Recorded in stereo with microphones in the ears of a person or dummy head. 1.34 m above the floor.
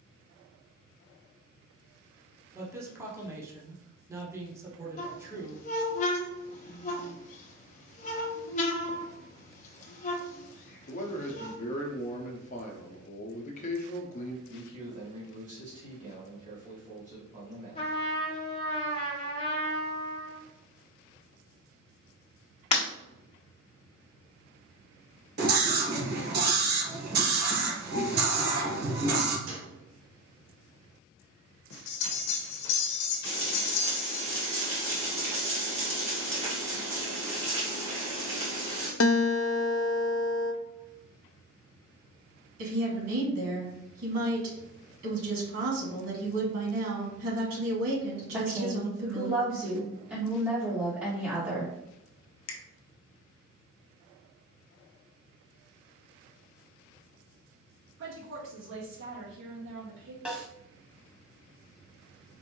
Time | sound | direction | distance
2.5 | a man speaking | 15° right (ahead or behind) | 0.8 m
5.0 | a squeak | 45° left (ahead or behind) | 0.6 m
10.9 | a man speaking | 45° left (ahead or behind) | 0.8 m
14.5 | a man speaking | 50° right (ahead or behind) | 1.6 m
17.8 | a trumpet | 35° left (ahead or behind) | 0.8 m
22.7 | breaking glass | 30° left (ahead or behind) | 1.3 m
25.4 | a scream | 55° right (ahead or behind) | 1.3 m
29.5 | a microwave | 70° right (ahead or behind) | 1.5 m
31.7 | a bell | 70° left (ahead or behind) | 0.8 m
33.2 | frying | 40° right (ahead or behind) | 1.3 m
39.0 | a guitar | 70° left (ahead or behind) | 0.7 m
42.6 | a woman speaking | 60° right (ahead or behind) | 2 m
48.3 | a woman speaking | 20° right (ahead or behind) | 1.1 m
52.5 | a finger snap | 70° left (ahead or behind) | 0.8 m
58.0 | a woman speaking | 80° right | 1.3 m
60.2 | a snare drum | 10° right (ahead or behind) | 1.3 m